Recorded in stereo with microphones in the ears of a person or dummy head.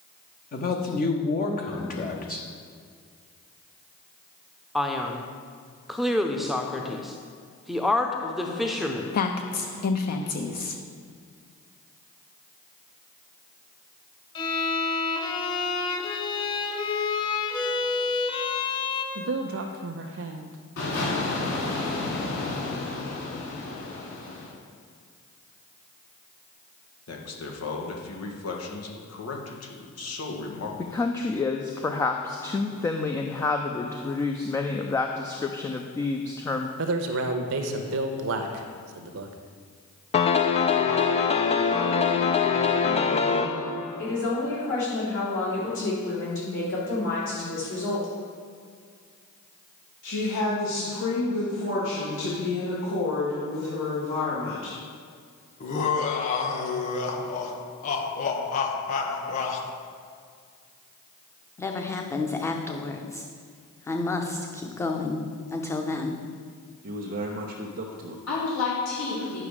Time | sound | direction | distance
0.5 | a man speaking | 50° left (ahead or behind) | 1.2 m
4.8 | a man speaking | centre (ahead or behind) | 0.8 m
9.1 | a woman speaking | 55° left (ahead or behind) | 1.0 m
14.3 | a violin | 20° left (ahead or behind) | 1.0 m
19.1 | a woman speaking | 65° right (ahead or behind) | 0.7 m
20.8 | an explosion | 70° left (ahead or behind) | 3.5 m
27.1 | a man speaking | 75° left (ahead or behind) | 1.7 m
30.8 | a woman speaking | 20° left (ahead or behind) | 0.5 m
36.8 | a man speaking | 70° right (ahead or behind) | 1.0 m
40.1 | a piano | 35° left (ahead or behind) | 0.6 m
44.0 | a woman speaking | 70° left (ahead or behind) | 3.5 m
50.0 | a woman speaking | 75° left (ahead or behind) | 2 m
55.6 | laughter | 40° left (ahead or behind) | 1.5 m
61.6 | a woman speaking | 20° left (ahead or behind) | 0.8 m
66.8 | a man speaking | 50° right (ahead or behind) | 0.9 m
68.3 | a woman speaking | 80° left | 3 m